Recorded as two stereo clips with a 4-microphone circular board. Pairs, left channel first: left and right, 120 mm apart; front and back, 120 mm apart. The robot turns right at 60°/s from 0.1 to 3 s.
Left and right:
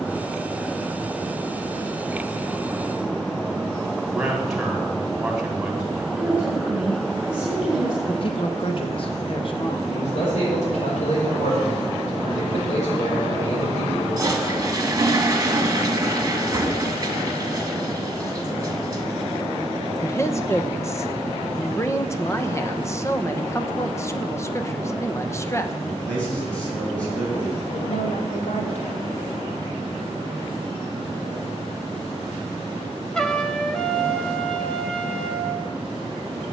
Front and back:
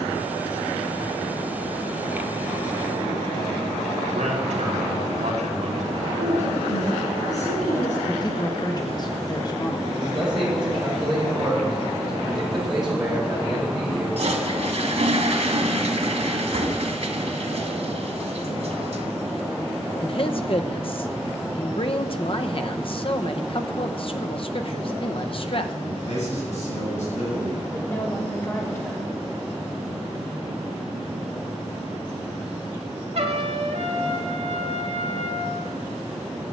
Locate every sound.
4.1 s a man speaking: 175° right, 3.5 m
6.2 s a woman speaking: 10° right, 7.5 m
8.0 s a man speaking: 55° left, 1.2 m
9.9 s a man speaking: 95° left, 6 m
14.2 s a toilet flushing: 155° right, 1.6 m
20.0 s a man speaking: 30° left, 0.9 m
25.8 s a man speaking: 10° left, 8 m
27.7 s a woman speaking: 70° left, 3 m
33.1 s a trumpet: 175° left, 1.4 m